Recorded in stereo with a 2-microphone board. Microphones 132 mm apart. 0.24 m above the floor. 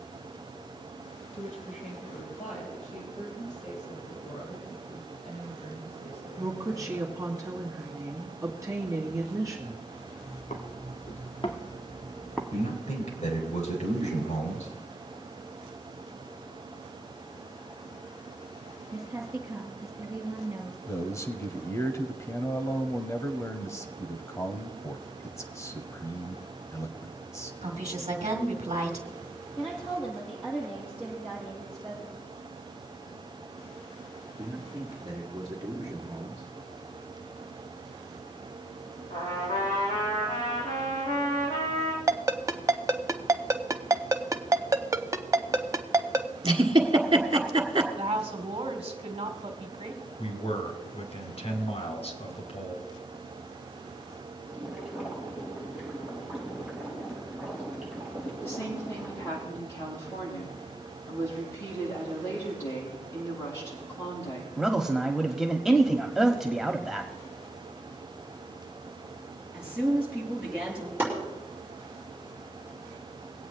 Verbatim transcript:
To which Krishnamurti replied that she had heard him say so before other people, and never heard him say so. Nor could she, upon telling her name, obtain any admission. Do you think that it was a delusion, Holmes? This has become, as everyone knows. Those who give ear to the piano alone will never learn the secret of calling forth its supreme eloquence. Confucius again replied, When I told him what the other names did without any spoken. Do you think that it was a delusion, Holmes? The House of Lords could not but be grateful. We were within ten miles of the pole. The same thing happened in California and was repeated at a later date in the rush to the Klondike. Ruggles and I would have given anything on earth to be out of that. As soon as people began to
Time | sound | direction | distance
1.3 | a woman speaking | 60° left (ahead or behind) | 6 m
6.4 | a woman speaking | 25° right (ahead or behind) | 2 m
10.2 | footsteps | 70° left (ahead or behind) | 3.5 m
12.5 | a man speaking | 60° left (ahead or behind) | 4 m
18.9 | a woman speaking | 25° right (ahead or behind) | 5.5 m
20.9 | a man speaking | 20° left (ahead or behind) | 1.0 m
27.6 | a woman speaking | 55° right (ahead or behind) | 1.8 m
29.6 | a woman speaking | 5° left (ahead or behind) | 7 m
34.4 | a man speaking | 30° right (ahead or behind) | 2.5 m
39.1 | a trumpet | 35° left (ahead or behind) | 5 m
42.1 | a ringtone | 25° right (ahead or behind) | 0.7 m
46.4 | a giggle | 40° right (ahead or behind) | 1.5 m
48.0 | a woman speaking | 45° right (ahead or behind) | 1.5 m
50.2 | a man speaking | 50° left (ahead or behind) | 2 m
54.5 | boiling | 5° right (ahead or behind) | 6 m
58.4 | a woman speaking | 20° left (ahead or behind) | 7.5 m
64.6 | a man speaking | 5° right (ahead or behind) | 0.9 m
69.5 | a woman speaking | 5° right (ahead or behind) | 5 m
71.0 | chopping | 15° right (ahead or behind) | 4.5 m